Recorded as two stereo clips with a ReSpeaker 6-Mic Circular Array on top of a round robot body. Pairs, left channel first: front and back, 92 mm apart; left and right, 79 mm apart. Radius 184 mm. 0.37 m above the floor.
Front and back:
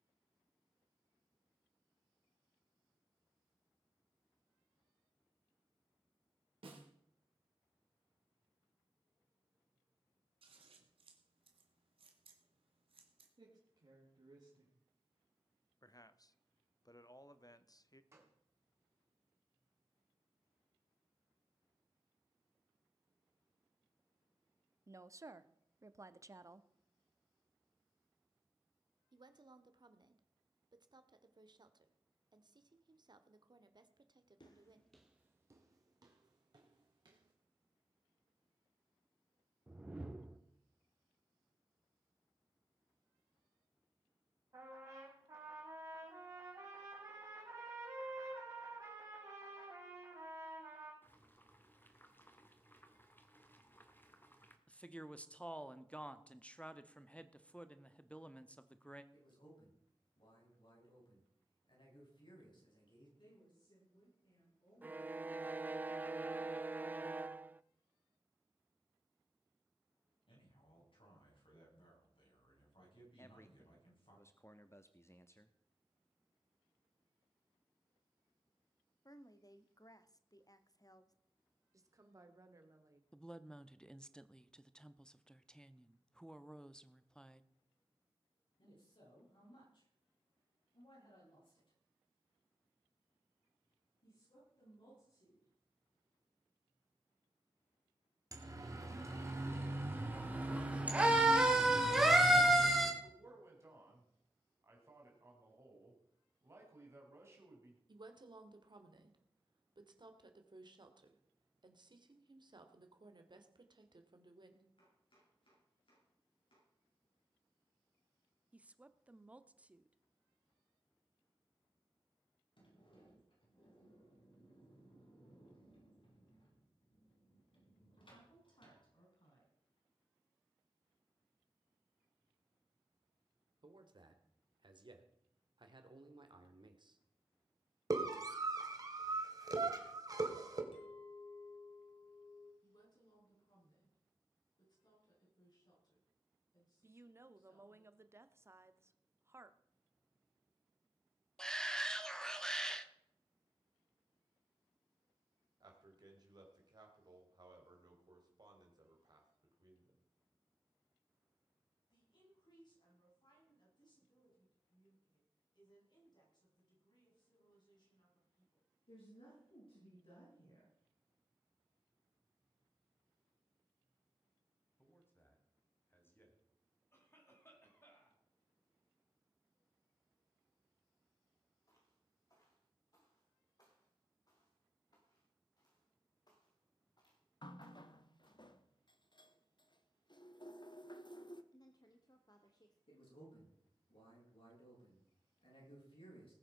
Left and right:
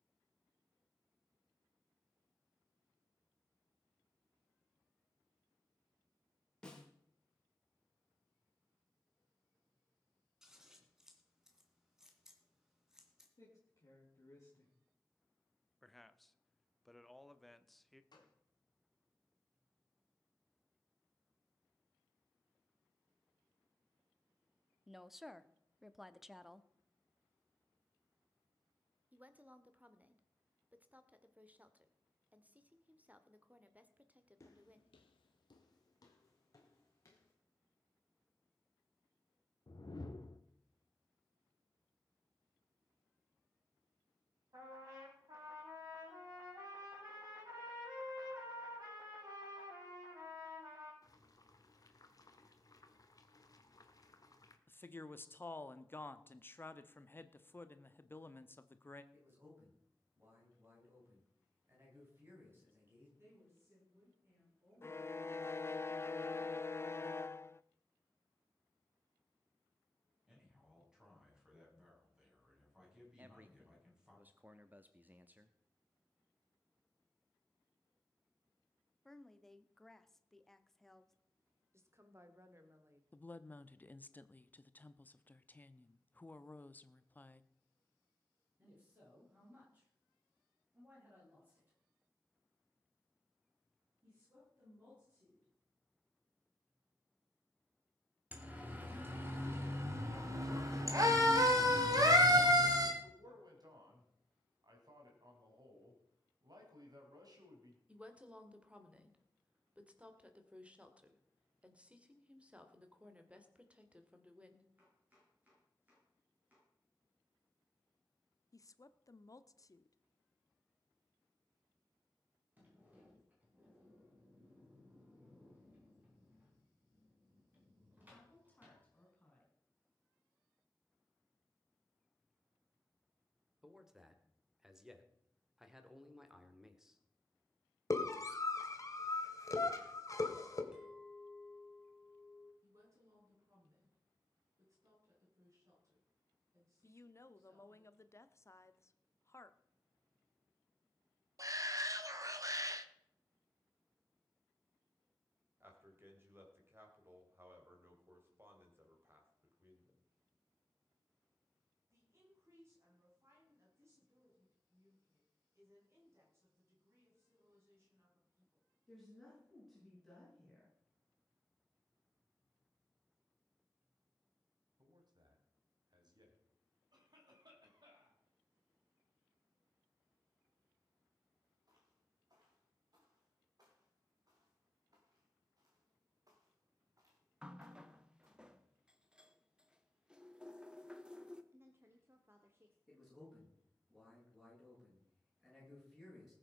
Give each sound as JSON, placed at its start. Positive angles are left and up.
{"t": 6.6, "sound": "a snare drum", "azimuth_deg": 170, "distance_m": 3.0}
{"t": 10.4, "sound": "scissors", "azimuth_deg": -170, "distance_m": 2.0}
{"t": 13.4, "sound": "a man speaking", "azimuth_deg": 135, "distance_m": 3.5}
{"t": 15.8, "sound": "a man speaking", "azimuth_deg": 5, "distance_m": 1.0}
{"t": 18.1, "sound": "a gunshot", "azimuth_deg": 120, "distance_m": 2.0}
{"t": 24.9, "sound": "a woman speaking", "azimuth_deg": -175, "distance_m": 0.9}
{"t": 29.1, "sound": "a woman speaking", "azimuth_deg": -155, "distance_m": 1.5}
{"t": 34.4, "sound": "footsteps", "azimuth_deg": 35, "distance_m": 0.9}
{"t": 39.7, "sound": "a whoosh", "azimuth_deg": 105, "distance_m": 1.3}
{"t": 44.5, "sound": "a trumpet", "azimuth_deg": -125, "distance_m": 5.5}
{"t": 51.0, "sound": "boiling", "azimuth_deg": 60, "distance_m": 1.6}
{"t": 54.7, "sound": "a man speaking", "azimuth_deg": 60, "distance_m": 1.2}
{"t": 59.1, "sound": "a man speaking", "azimuth_deg": -30, "distance_m": 5.5}
{"t": 63.2, "sound": "a woman speaking", "azimuth_deg": -30, "distance_m": 7.5}
{"t": 64.8, "sound": "a violin", "azimuth_deg": 120, "distance_m": 0.5}
{"t": 70.3, "sound": "a man speaking", "azimuth_deg": -10, "distance_m": 6.0}
{"t": 73.2, "sound": "a man speaking", "azimuth_deg": -35, "distance_m": 1.0}
{"t": 79.0, "sound": "a woman speaking", "azimuth_deg": 5, "distance_m": 1.2}
{"t": 81.7, "sound": "a woman speaking", "azimuth_deg": -135, "distance_m": 1.9}
{"t": 83.1, "sound": "a woman speaking", "azimuth_deg": 65, "distance_m": 1.0}
{"t": 88.6, "sound": "a man speaking", "azimuth_deg": -20, "distance_m": 9.5}
{"t": 94.0, "sound": "a woman speaking", "azimuth_deg": -20, "distance_m": 9.0}
{"t": 98.3, "sound": "a siren", "azimuth_deg": -155, "distance_m": 2.5}
{"t": 103.0, "sound": "a man speaking", "azimuth_deg": -120, "distance_m": 4.0}
{"t": 107.9, "sound": "a woman speaking", "azimuth_deg": -160, "distance_m": 2.0}
{"t": 114.8, "sound": "chopping", "azimuth_deg": -20, "distance_m": 7.0}
{"t": 118.5, "sound": "a woman speaking", "azimuth_deg": 110, "distance_m": 1.0}
{"t": 122.6, "sound": "a sliding door", "azimuth_deg": -20, "distance_m": 4.5}
{"t": 128.1, "sound": "a woman speaking", "azimuth_deg": 20, "distance_m": 5.5}
{"t": 133.6, "sound": "a man speaking", "azimuth_deg": -170, "distance_m": 2.0}
{"t": 137.9, "sound": "a scream", "azimuth_deg": 135, "distance_m": 2.5}
{"t": 140.7, "sound": "a clink", "azimuth_deg": -10, "distance_m": 3.5}
{"t": 142.6, "sound": "a woman speaking", "azimuth_deg": -40, "distance_m": 7.0}
{"t": 146.8, "sound": "a woman speaking", "azimuth_deg": 130, "distance_m": 1.0}
{"t": 151.4, "sound": "a shout", "azimuth_deg": -80, "distance_m": 1.4}
{"t": 155.6, "sound": "a man speaking", "azimuth_deg": -145, "distance_m": 3.5}
{"t": 161.9, "sound": "a woman speaking", "azimuth_deg": -35, "distance_m": 5.0}
{"t": 168.9, "sound": "a woman speaking", "azimuth_deg": 0, "distance_m": 6.0}
{"t": 174.8, "sound": "a man speaking", "azimuth_deg": -65, "distance_m": 3.5}
{"t": 176.9, "sound": "a cough", "azimuth_deg": -60, "distance_m": 5.5}
{"t": 181.7, "sound": "footsteps", "azimuth_deg": -50, "distance_m": 7.0}
{"t": 187.4, "sound": "a running tap", "azimuth_deg": -10, "distance_m": 1.1}
{"t": 191.5, "sound": "a woman speaking", "azimuth_deg": -35, "distance_m": 1.4}
{"t": 192.9, "sound": "a man speaking", "azimuth_deg": 0, "distance_m": 7.0}